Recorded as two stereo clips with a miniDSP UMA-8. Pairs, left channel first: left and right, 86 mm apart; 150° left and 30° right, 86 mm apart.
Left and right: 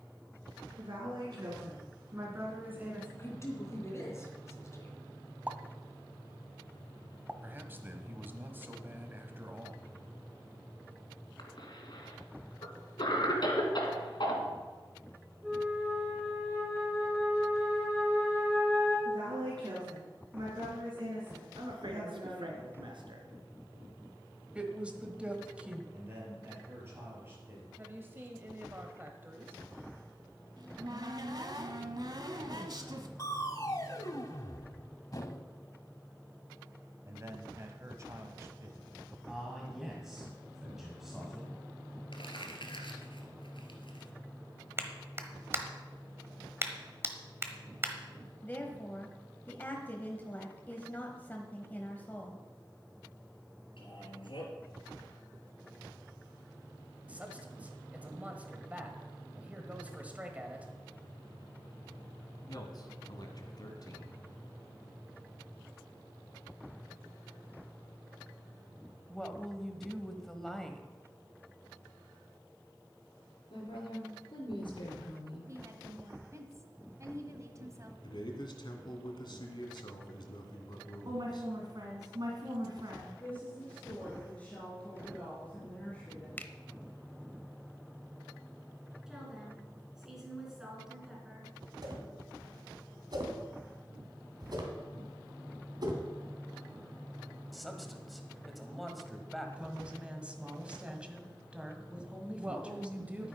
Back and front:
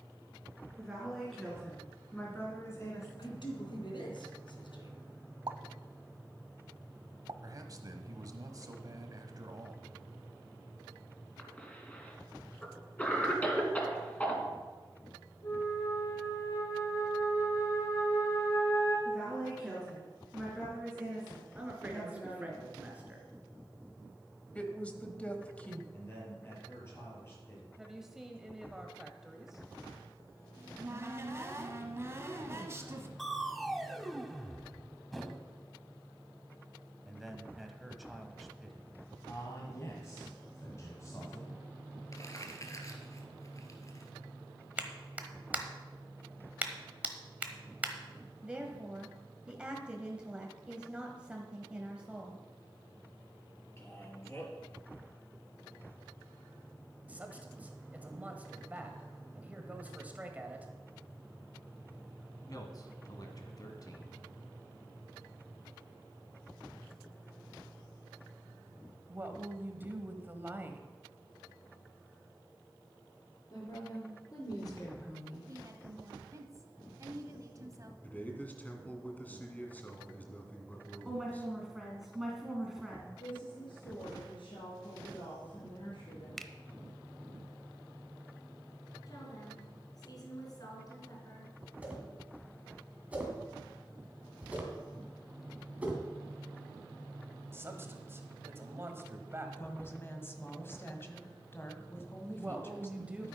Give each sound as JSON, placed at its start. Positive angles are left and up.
{"t": 0.8, "sound": "a woman speaking", "azimuth_deg": -115, "distance_m": 3.0}
{"t": 3.2, "sound": "a man speaking", "azimuth_deg": 145, "distance_m": 3.0}
{"t": 5.5, "sound": "a pop", "azimuth_deg": -20, "distance_m": 0.7}
{"t": 7.4, "sound": "a man speaking", "azimuth_deg": -35, "distance_m": 1.3}
{"t": 11.4, "sound": "a cough", "azimuth_deg": 80, "distance_m": 3.0}
{"t": 15.4, "sound": "a flute", "azimuth_deg": -170, "distance_m": 6.0}
{"t": 19.1, "sound": "a woman speaking", "azimuth_deg": -120, "distance_m": 3.5}
{"t": 21.6, "sound": "a man speaking", "azimuth_deg": -100, "distance_m": 3.0}
{"t": 24.6, "sound": "a woman speaking", "azimuth_deg": -150, "distance_m": 1.4}
{"t": 25.9, "sound": "a man speaking", "azimuth_deg": -150, "distance_m": 6.5}
{"t": 27.8, "sound": "a woman speaking", "azimuth_deg": -110, "distance_m": 1.0}
{"t": 30.6, "sound": "a cupboard door", "azimuth_deg": -80, "distance_m": 1.2}
{"t": 33.2, "sound": "crushing", "azimuth_deg": 60, "distance_m": 0.8}
{"t": 37.0, "sound": "a man speaking", "azimuth_deg": -120, "distance_m": 1.2}
{"t": 39.3, "sound": "a man speaking", "azimuth_deg": -175, "distance_m": 1.8}
{"t": 42.1, "sound": "crumpling", "azimuth_deg": 100, "distance_m": 1.8}
{"t": 44.8, "sound": "a clap", "azimuth_deg": -85, "distance_m": 1.1}
{"t": 48.4, "sound": "a woman speaking", "azimuth_deg": 40, "distance_m": 1.2}
{"t": 53.8, "sound": "a man speaking", "azimuth_deg": 90, "distance_m": 4.0}
{"t": 57.1, "sound": "a man speaking", "azimuth_deg": -60, "distance_m": 1.4}
{"t": 62.5, "sound": "a man speaking", "azimuth_deg": 115, "distance_m": 1.9}
{"t": 69.1, "sound": "a woman speaking", "azimuth_deg": 10, "distance_m": 1.2}
{"t": 73.5, "sound": "a woman speaking", "azimuth_deg": 105, "distance_m": 5.0}
{"t": 75.5, "sound": "a woman speaking", "azimuth_deg": -60, "distance_m": 1.5}
{"t": 78.0, "sound": "a man speaking", "azimuth_deg": 80, "distance_m": 2.0}
{"t": 81.0, "sound": "a woman speaking", "azimuth_deg": -115, "distance_m": 2.0}
{"t": 83.2, "sound": "a woman speaking", "azimuth_deg": 165, "distance_m": 3.5}
{"t": 86.4, "sound": "a finger snap", "azimuth_deg": 65, "distance_m": 0.7}
{"t": 89.1, "sound": "a woman speaking", "azimuth_deg": -170, "distance_m": 4.0}
{"t": 91.8, "sound": "a whoosh", "azimuth_deg": -100, "distance_m": 2.5}
{"t": 97.5, "sound": "a man speaking", "azimuth_deg": 0, "distance_m": 1.5}
{"t": 99.6, "sound": "a woman speaking", "azimuth_deg": -160, "distance_m": 1.8}
{"t": 102.4, "sound": "a woman speaking", "azimuth_deg": -70, "distance_m": 1.3}